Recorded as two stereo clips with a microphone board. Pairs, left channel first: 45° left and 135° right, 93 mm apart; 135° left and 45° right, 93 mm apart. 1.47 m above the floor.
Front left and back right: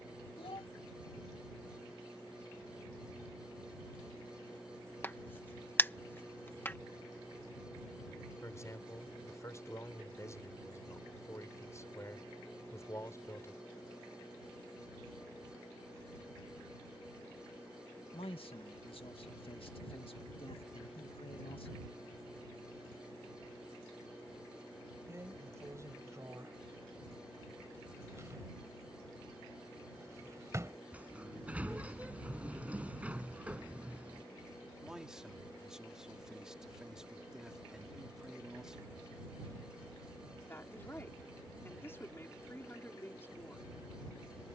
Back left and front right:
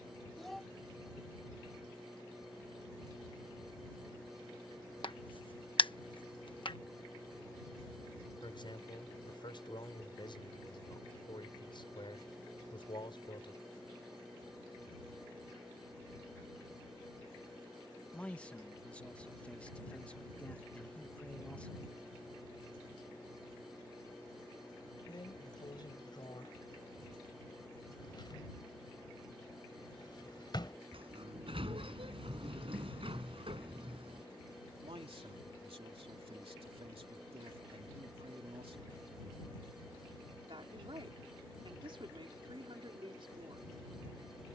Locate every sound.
0.4 s a child speaking: 50° left
5.0 s a crack: 110° left
8.4 s a man speaking: 105° left
18.1 s a man speaking: 60° left
25.1 s a drawer: 170° left
30.9 s a sliding door: 60° right
34.8 s a man speaking: 55° right
40.5 s a woman speaking: 20° right